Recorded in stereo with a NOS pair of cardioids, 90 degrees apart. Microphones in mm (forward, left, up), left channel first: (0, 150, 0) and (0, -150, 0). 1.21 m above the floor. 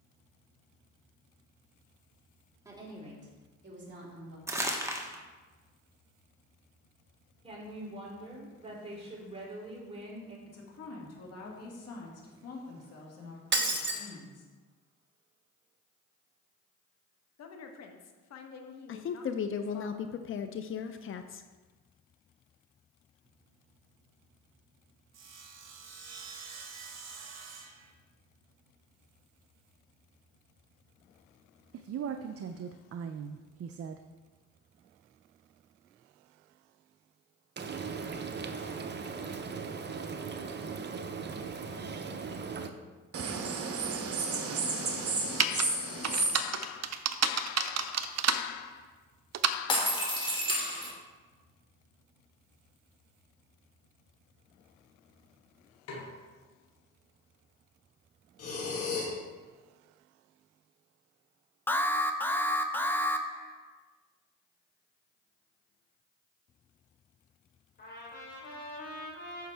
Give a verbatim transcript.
At any rate, it was not unlocked. Can we wonder that they should readily win? It's a crime to allow these signs to flaunt themselves in our scenes. Governor Prince, finding he I think the reader will now be prepared to hear of cats. If you are contented, I am, he said.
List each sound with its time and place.
2.6 s a woman speaking: 10° right, 3.5 m; by 4.4 s 50° right, 4 m
4.5 s crumpling: 10° right, 1.3 m
7.4 s a woman speaking: 20° right, 4 m
10.5 s a woman speaking: 55° left, 2.5 m
13.5 s breaking glass: 40° right, 1.1 m
17.4 s a woman speaking: 60° left, 1.3 m
18.9 s a woman speaking: 45° left, 0.5 m
25.1 s sawing: 60° right, 1.5 m
31.7 s a woman speaking: 50° right, 0.5 m
37.6 s frying: 35° right, 0.7 m
43.1 s a bird: 50° right, 1.0 m
45.4 s typing on a keyboard: 60° right, 0.6 m
49.7 s breaking glass: 15° left, 2.5 m
55.9 s a snare drum: 60° left, 3 m
58.4 s breathing: 55° left, 2.5 m
61.7 s an alarm: 5° left, 0.7 m
67.8 s a trumpet: 35° left, 3.5 m